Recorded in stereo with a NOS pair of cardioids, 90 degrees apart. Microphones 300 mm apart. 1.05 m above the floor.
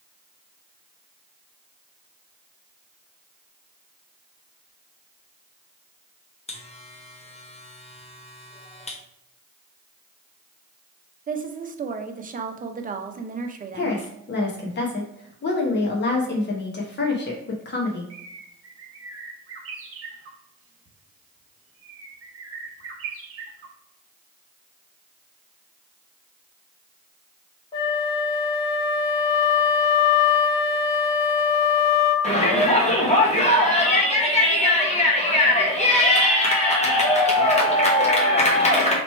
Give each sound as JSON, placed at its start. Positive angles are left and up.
{"t": 6.5, "sound": "a buzzer", "azimuth_deg": 25, "distance_m": 0.7}
{"t": 11.3, "sound": "a woman speaking", "azimuth_deg": -30, "distance_m": 0.6}
{"t": 13.7, "sound": "a woman speaking", "azimuth_deg": 35, "distance_m": 0.9}
{"t": 18.1, "sound": "a bird", "azimuth_deg": -45, "distance_m": 1.3}
{"t": 27.7, "sound": "a flute", "azimuth_deg": 20, "distance_m": 1.6}
{"t": 32.2, "sound": "a shout", "azimuth_deg": 25, "distance_m": 1.0}